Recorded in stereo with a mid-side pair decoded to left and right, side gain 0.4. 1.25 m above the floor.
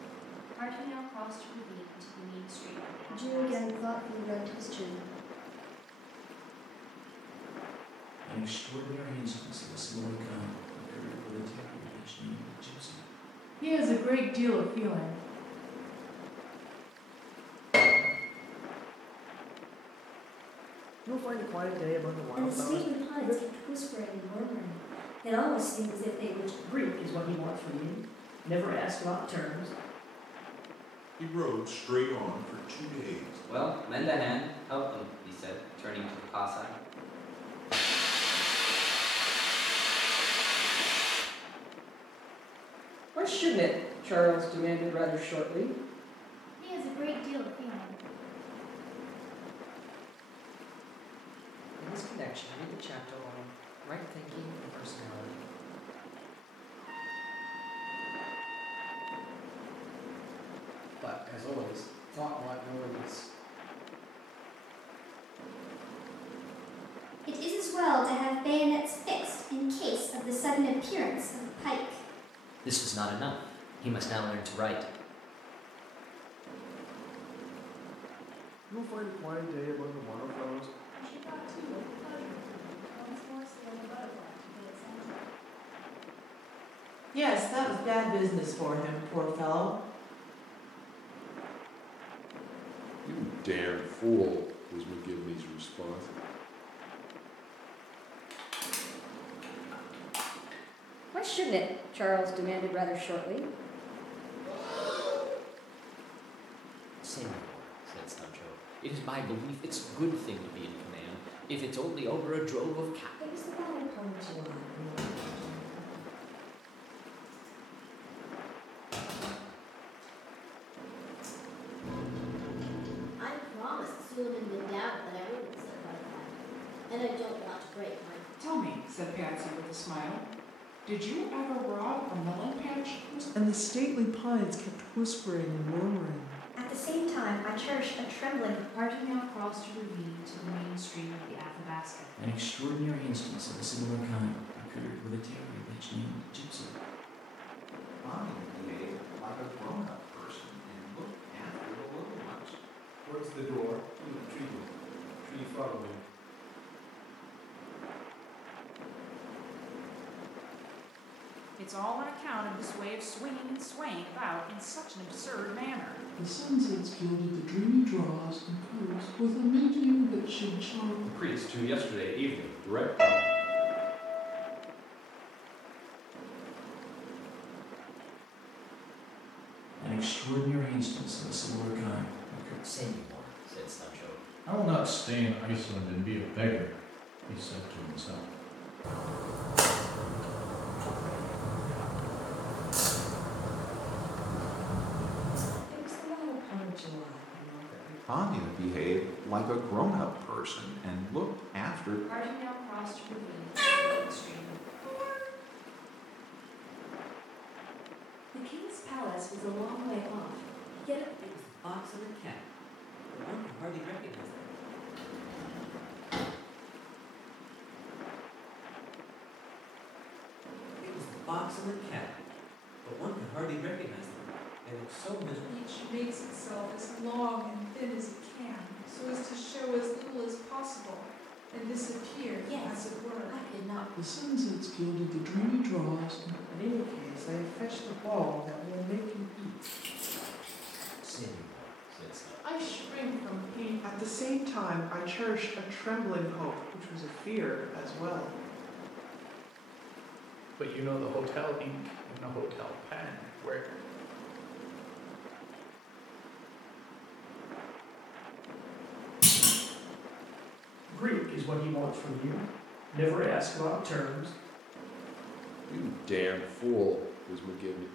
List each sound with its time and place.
0.6 s a woman speaking: straight ahead, 1.9 m
3.1 s a woman speaking: 30° right, 1.2 m
8.2 s a man speaking: straight ahead, 1.8 m
13.6 s a woman speaking: straight ahead, 0.8 m
17.7 s a piano: 5° left, 0.8 m
21.1 s a man speaking: 15° left, 0.6 m
22.4 s a woman speaking: 5° left, 1.4 m
26.6 s a man speaking: 25° left, 0.9 m
31.2 s a man speaking: 10° left, 1.2 m
33.5 s a man speaking: 5° left, 1.6 m
37.7 s a hiss: 35° left, 0.6 m
43.1 s a woman speaking: 35° right, 1.3 m
46.6 s a woman speaking: 40° right, 1.4 m
51.8 s a man speaking: 60° left, 0.7 m
56.8 s a trumpet: 40° right, 1.4 m
61.0 s a man speaking: 40° right, 1.6 m
67.3 s a woman speaking: 40° right, 1.3 m
72.7 s a man speaking: 35° left, 0.7 m
78.7 s a man speaking: 10° left, 0.7 m
81.0 s a woman speaking: 10° left, 1.9 m
87.1 s a woman speaking: 15° left, 1.1 m
93.0 s a man speaking: 20° right, 0.6 m
98.3 s crushing: 15° left, 0.9 m
101.1 s a woman speaking: 30° right, 0.6 m
104.4 s breathing: 5° right, 1.5 m
107.0 s a man speaking: 20° right, 0.6 m
113.2 s a woman speaking: 60° right, 0.7 m
115.0 s a clunk: 25° right, 1.1 m
121.8 s a microwave: 10° right, 1.8 m
123.2 s a woman speaking: 20° right, 1.2 m
128.4 s a woman speaking: 15° left, 1.8 m
133.3 s a woman speaking: 10° right, 0.6 m
136.6 s a woman speaking: 60° left, 1.0 m
138.7 s a woman speaking: 35° left, 1.3 m
142.2 s a man speaking: 50° left, 0.7 m
148.0 s a man speaking: 15° left, 1.7 m
153.1 s a man speaking: 35° right, 1.6 m
161.6 s a woman speaking: 35° right, 0.6 m
166.2 s a woman speaking: 55° left, 1.1 m
171.1 s a man speaking: 5° left, 1.3 m
173.0 s a piano: 5° left, 1.6 m
179.8 s a man speaking: 5° left, 1.9 m
182.6 s a man speaking: 20° right, 1.6 m
184.5 s a man speaking: 55° right, 1.0 m
188.8 s a splash: 65° right, 0.5 m
195.7 s a woman speaking: 40° left, 1.2 m
198.1 s a man speaking: 30° right, 0.6 m
202.1 s a woman speaking: 30° right, 1.8 m
203.6 s a cat meowing: 15° left, 1.6 m
208.3 s a woman speaking: 10° left, 1.2 m
211.2 s a man speaking: 20° right, 1.0 m
215.0 s a drawer: 25° left, 1.5 m
220.8 s a man speaking: 5° left, 1.6 m
225.5 s a woman speaking: 15° left, 1.4 m
232.4 s a woman speaking: 20° right, 1.8 m
234.0 s a woman speaking: 35° right, 1.0 m
236.5 s a woman speaking: 5° left, 1.0 m
239.6 s keys jangling: 20° left, 0.8 m
241.0 s a man speaking: 10° right, 1.2 m
242.4 s a woman speaking: 45° left, 0.9 m
243.8 s a woman speaking: 30° right, 1.4 m
250.6 s a man speaking: 55° right, 0.6 m
259.2 s a clunk: 25° left, 0.9 m
260.9 s a man speaking: 25° right, 1.7 m
265.7 s a man speaking: 30° left, 0.6 m